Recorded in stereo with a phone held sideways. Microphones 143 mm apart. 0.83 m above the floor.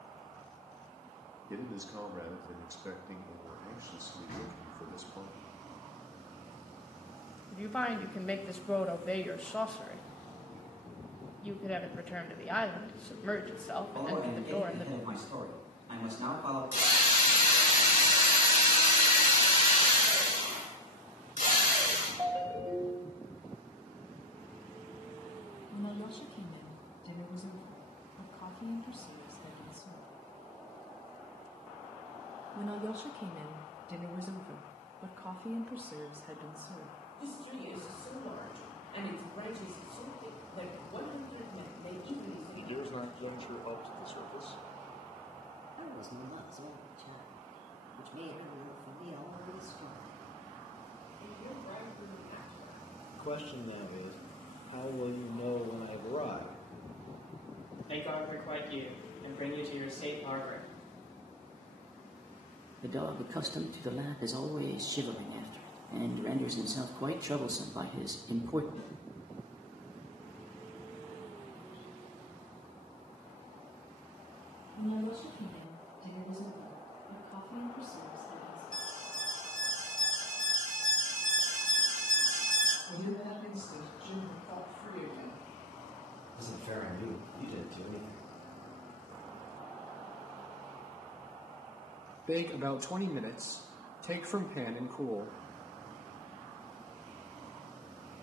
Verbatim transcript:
Yet it is comrade have been expecting and were anxiously looking for this party. If you find you can make this boat obey your sorcery, you could have it return to the island, submerge itself, and then open the door in the middle of my story. I must now follow. When Alyosha came in, dinner was over, with coffee and pursuits that he served. When Alyosha came in, dinner was over, but coffee and preserves had been served. This tree is so large, and its branches so thick that one hundred men may easily see. The deer's not venture up to the surface. There was lots of chat, which made her room for me already strong. The question now is, how will you know when I've arrived? May God requite you and bring you to your safe harbor. The dog, accustomed to the lap, is always shivering after it, and renders himself quite troublesome by his important. When Alyosha came in, dinner was over, but coffee and preserves had been served. In that instant, Jim felt free again. It wasn't fair on you. You didn't do anything. Bake about twenty minutes, take from pan and cool.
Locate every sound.
1.5 s a man speaking: 20° right (ahead or behind), 0.9 m
4.3 s knocking: 65° left (ahead or behind), 6 m
7.5 s a woman speaking: 5° left (ahead or behind), 0.8 m
13.9 s a man speaking: 55° right (ahead or behind), 3.5 m
16.7 s a drill: 70° left (ahead or behind), 5 m
22.2 s a ringtone: 30° right (ahead or behind), 3 m
25.7 s a woman speaking: 40° left (ahead or behind), 1.1 m
32.5 s a woman speaking: 15° right (ahead or behind), 0.8 m
37.2 s a woman speaking: 40° left (ahead or behind), 3 m
42.5 s a man speaking: 40° left (ahead or behind), 0.7 m
45.8 s a woman speaking: 55° right (ahead or behind), 1.6 m
51.2 s a woman speaking: 65° left (ahead or behind), 4 m
53.1 s a man speaking: 50° left (ahead or behind), 1.0 m
57.9 s a man speaking: 45° left (ahead or behind), 1.9 m
62.8 s a man speaking: 25° right (ahead or behind), 0.8 m
68.8 s a snare drum: 50° left (ahead or behind), 5 m
74.8 s a woman speaking: 75° left (ahead or behind), 6 m
78.7 s an alarm: 60° right (ahead or behind), 1.0 m
82.9 s a woman speaking: 45° left (ahead or behind), 4.5 m
86.4 s a man speaking: 75° left (ahead or behind), 3.5 m
92.3 s a man speaking: 20° right (ahead or behind), 0.7 m